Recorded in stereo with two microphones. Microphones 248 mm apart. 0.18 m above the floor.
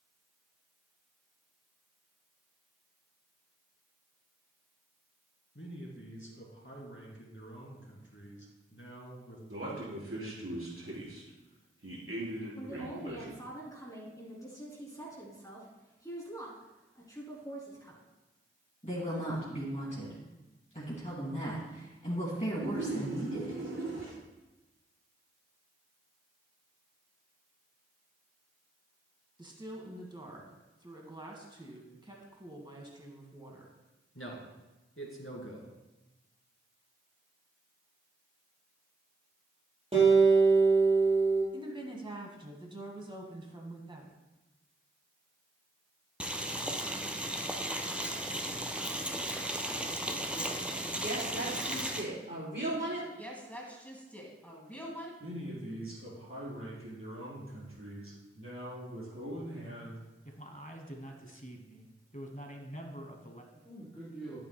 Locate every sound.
5.5 s a man speaking: 55° left (ahead or behind), 2 m
9.5 s a man speaking: 60° right (ahead or behind), 3.5 m
12.6 s a woman speaking: 15° left (ahead or behind), 1.5 m
18.8 s a woman speaking: 30° left (ahead or behind), 1.8 m
22.5 s a splash: 55° right (ahead or behind), 4 m
29.4 s a woman speaking: 20° right (ahead or behind), 1.5 m
34.1 s a man speaking: 60° left (ahead or behind), 2 m
39.9 s a guitar: 25° right (ahead or behind), 4 m
41.5 s a woman speaking: 20° right (ahead or behind), 1.3 m
46.2 s boiling: 5° right (ahead or behind), 0.8 m
51.0 s a woman speaking: 50° right (ahead or behind), 4 m
53.2 s a woman speaking: 5° left (ahead or behind), 1.6 m
55.2 s a man speaking: 60° right (ahead or behind), 4 m
60.2 s a man speaking: 35° left (ahead or behind), 1.1 m
63.5 s a man speaking: centre (ahead or behind), 3.5 m